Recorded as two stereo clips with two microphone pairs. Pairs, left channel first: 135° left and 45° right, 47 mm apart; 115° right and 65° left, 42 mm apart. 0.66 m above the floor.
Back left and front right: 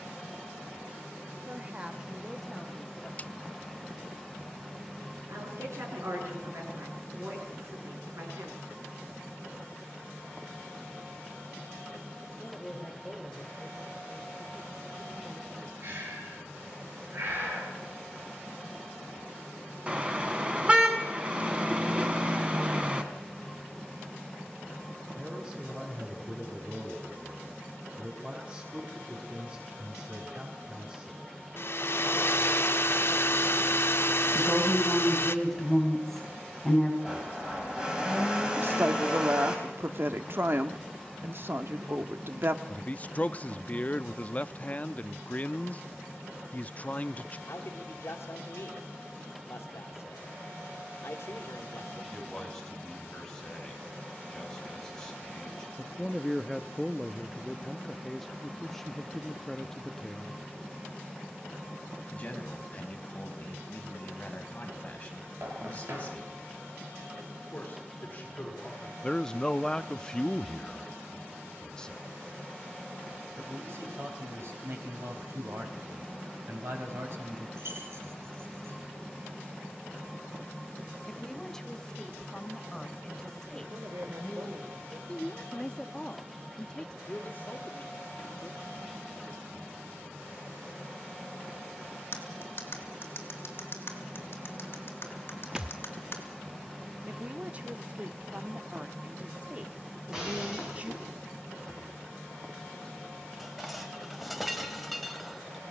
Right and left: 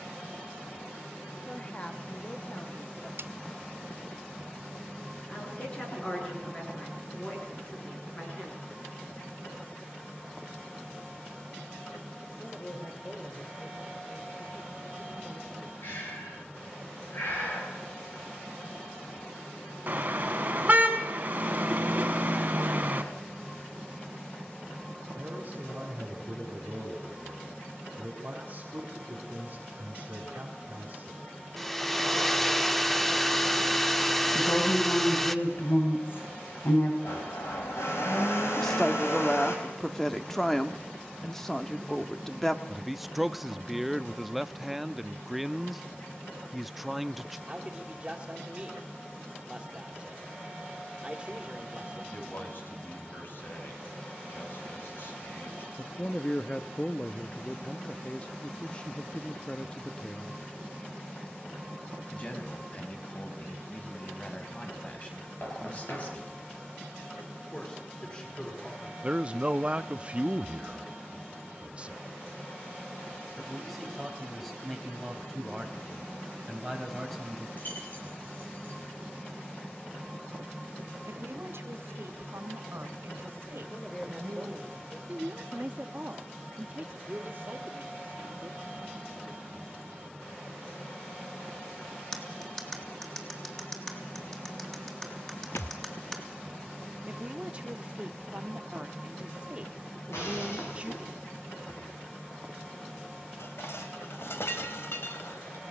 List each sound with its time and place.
1.5 s a woman speaking: 55° right, 1.1 m; by 3.1 s 150° right, 1.7 m
3.2 s a snare drum: 85° left, 0.5 m
5.3 s a woman speaking: 50° right, 9.5 m
12.2 s a man speaking: 155° right, 3 m
15.8 s breathing: 80° right, 8 m
19.9 s a car horn: 20° left, 2.5 m
25.2 s a man speaking: 15° left, 5.5 m
31.6 s a hair dryer: 165° left, 0.9 m
34.4 s a woman speaking: 140° right, 4 m
37.0 s a blender: 115° right, 4 m
38.6 s a woman speaking: 30° right, 1.4 m
42.7 s a man speaking: 150° left, 0.6 m
47.5 s a man speaking: 145° left, 2 m
52.1 s a man speaking: 145° right, 4 m
55.8 s a man speaking: 150° right, 0.7 m
62.1 s a man speaking: 165° right, 4.5 m
65.4 s knocking: 75° right, 7.5 m
67.5 s a man speaking: 170° right, 8 m
69.0 s a man speaking: 85° left, 0.6 m
73.4 s a man speaking: 20° right, 4.5 m
77.6 s keys jangling: 65° right, 10 m
81.1 s a woman speaking: 55° left, 2.5 m
83.5 s a man speaking: 30° right, 2.5 m
85.1 s a woman speaking: 75° left, 0.7 m
87.0 s a man speaking: 90° left, 1.8 m
92.1 s cutlery clinking: 175° left, 3.5 m
95.5 s a thud: 120° right, 0.8 m
97.1 s a woman speaking: 10° left, 1.1 m
100.0 s breaking glass: 120° right, 8 m
103.4 s dishes clattering: 135° right, 2 m